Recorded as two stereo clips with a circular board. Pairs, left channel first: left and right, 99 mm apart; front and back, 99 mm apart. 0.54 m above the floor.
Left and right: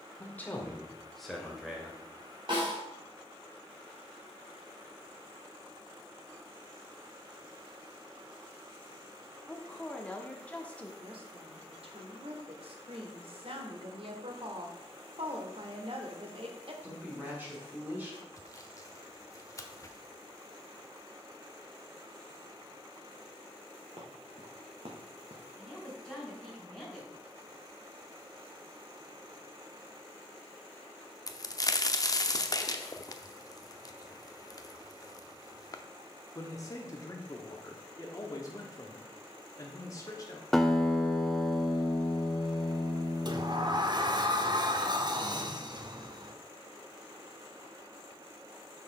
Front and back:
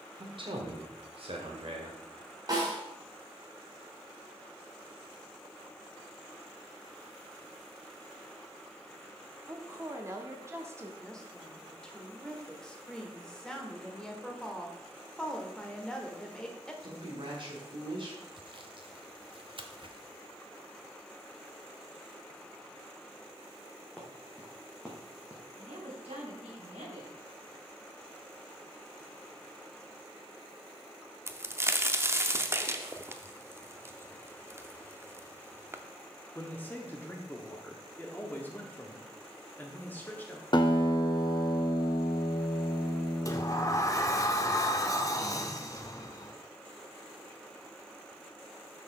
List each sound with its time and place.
0.2 s a man speaking: 155° left, 1.6 m; by 2.0 s 170° right, 2.5 m
2.5 s a snare drum: 130° right, 4 m
9.5 s a woman speaking: 155° left, 1.1 m
11.0 s a woman speaking: 80° right, 1.4 m
16.8 s a woman speaking: 160° right, 2 m
18.4 s sawing: 150° left, 0.8 m
24.0 s footsteps: 95° right, 2.5 m; by 25.5 s 100° right, 1.9 m
25.6 s a woman speaking: 175° left, 4 m
31.3 s a crack: 125° left, 0.6 m
36.4 s a man speaking: 60° left, 1.0 m
40.5 s a guitar: 5° left, 0.9 m
43.2 s a sliding door: 50° right, 0.7 m